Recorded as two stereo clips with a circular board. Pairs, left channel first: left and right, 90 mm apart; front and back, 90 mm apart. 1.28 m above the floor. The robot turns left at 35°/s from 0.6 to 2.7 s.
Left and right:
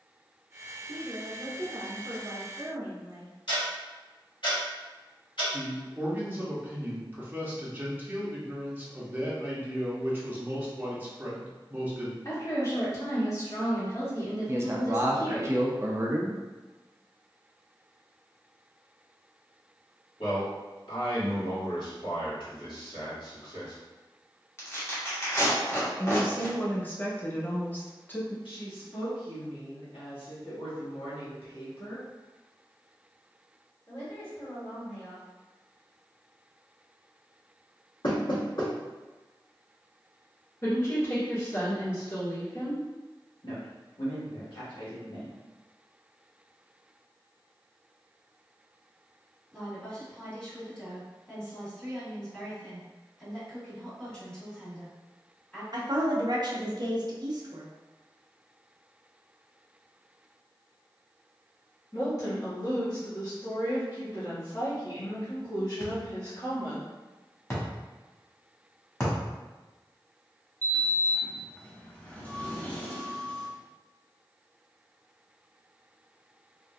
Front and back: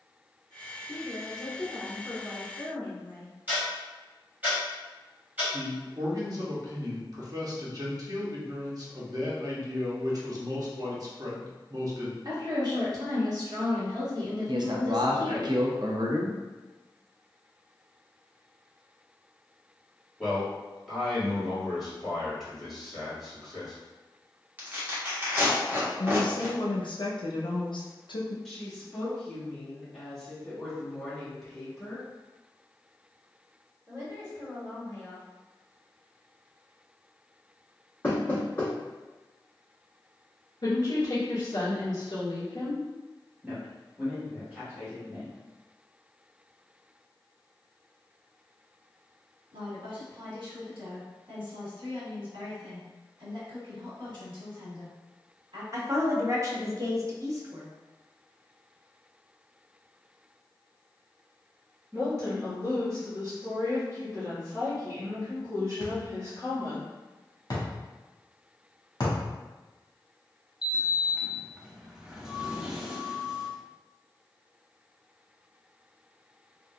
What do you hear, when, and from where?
0.9 s a woman speaking: 60° right, 0.9 m; by 3.3 s 125° right, 0.9 m
3.5 s ticking: 110° left, 1.9 m
5.5 s a man speaking: 155° right, 0.9 m
12.2 s a woman speaking: 140° left, 1.3 m
14.5 s a man speaking: 150° right, 0.6 m
20.2 s a man speaking: 90° left, 1.9 m
24.6 s tearing paper: 130° left, 1.0 m
26.0 s a woman speaking: 20° left, 0.7 m
28.4 s a woman speaking: 85° left, 1.2 m
33.9 s a woman speaking: 125° left, 1.5 m
38.0 s knocking: 75° left, 1.8 m
40.6 s a woman speaking: 40° left, 1.8 m
43.4 s a man speaking: 105° left, 1.2 m
49.5 s a woman speaking: 170° left, 1.8 m
55.7 s a woman speaking: 130° right, 0.7 m
61.9 s a woman speaking: 130° left, 1.3 m
65.8 s a thud: 35° left, 1.3 m
70.6 s a sliding door: 115° left, 0.6 m